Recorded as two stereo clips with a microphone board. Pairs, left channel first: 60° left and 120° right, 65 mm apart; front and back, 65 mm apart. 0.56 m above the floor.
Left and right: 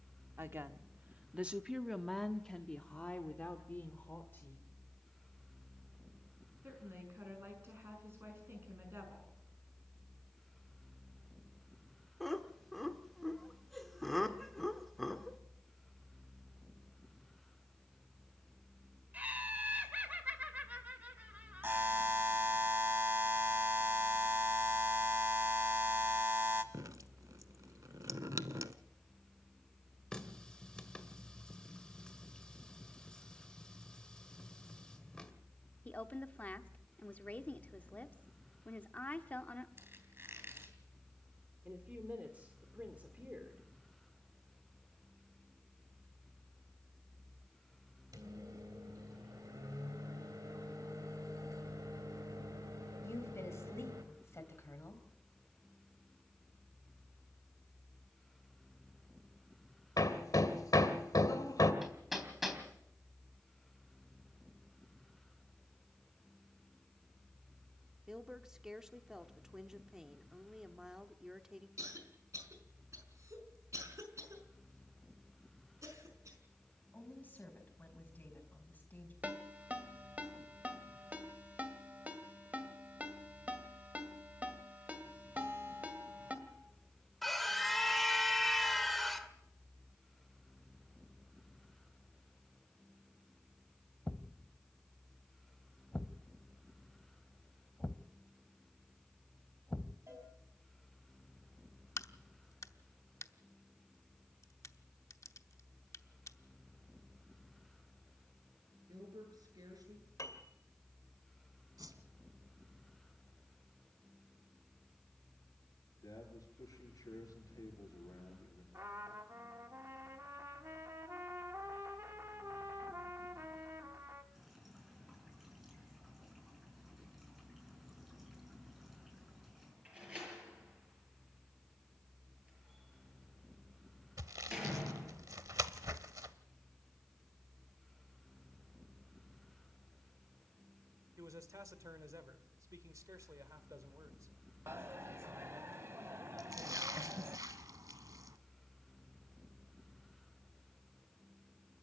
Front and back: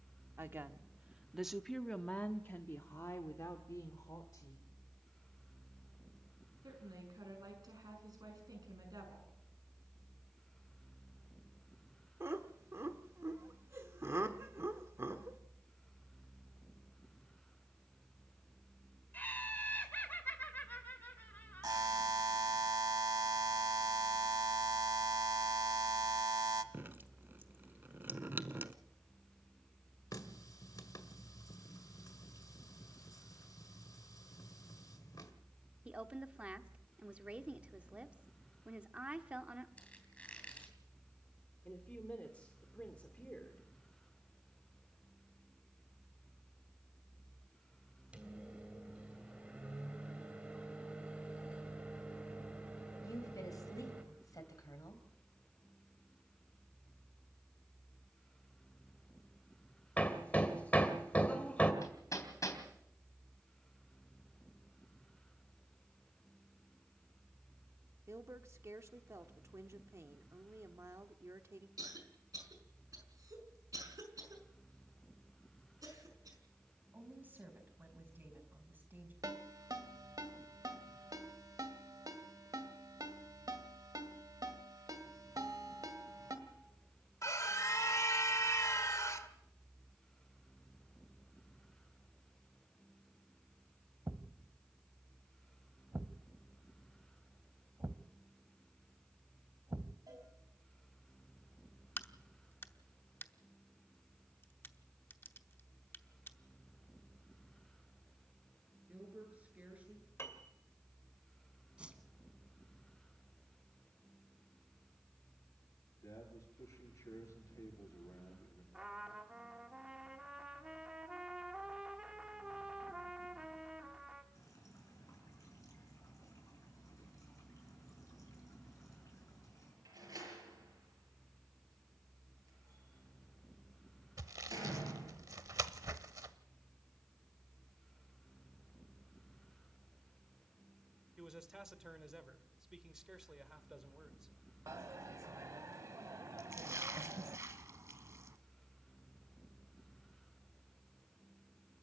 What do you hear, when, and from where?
0.4 s a woman speaking: 150° right, 1.1 m; by 4.6 s 5° left, 2.0 m
6.6 s a woman speaking: 175° right, 6.5 m
12.2 s laughter: 145° left, 1.5 m
19.1 s laughter: 60° right, 2.5 m
21.6 s a buzzer: 175° right, 1.0 m
26.7 s dripping: 130° right, 0.8 m
30.1 s a running tap: 15° right, 1.6 m
35.9 s a woman speaking: 115° left, 1.1 m
39.8 s a squeak: 70° right, 3 m
41.6 s a woman speaking: 65° right, 1.8 m
48.1 s a microwave: 110° right, 3 m
53.0 s a woman speaking: 15° left, 3 m
60.0 s hammering: 65° left, 2 m
61.8 s hammering: 35° right, 3 m
68.1 s a woman speaking: 160° left, 1.1 m
71.8 s a cough: 155° right, 5 m
76.9 s a woman speaking: 120° left, 4.5 m
79.2 s a ringtone: 175° left, 2.0 m
85.4 s a guitar: 165° right, 3 m
87.2 s a scream: 30° right, 2 m
94.1 s a thud: 130° left, 0.9 m
100.1 s a cowbell: 165° right, 5.5 m
102.0 s a crack: 45° left, 0.8 m
108.9 s a woman speaking: 115° right, 8 m
110.2 s a piano: 40° left, 2 m
111.8 s a whoosh: 105° right, 1.7 m
116.0 s a man speaking: 30° left, 8 m
118.7 s a trumpet: 110° right, 1.5 m
124.3 s dripping: 35° right, 6 m
129.8 s a door slam: 170° left, 6.5 m
134.2 s sawing: 150° right, 0.9 m
141.2 s a man speaking: 100° right, 1.7 m
144.7 s a dropped coin: 160° right, 0.6 m
146.4 s a splash: 140° right, 1.2 m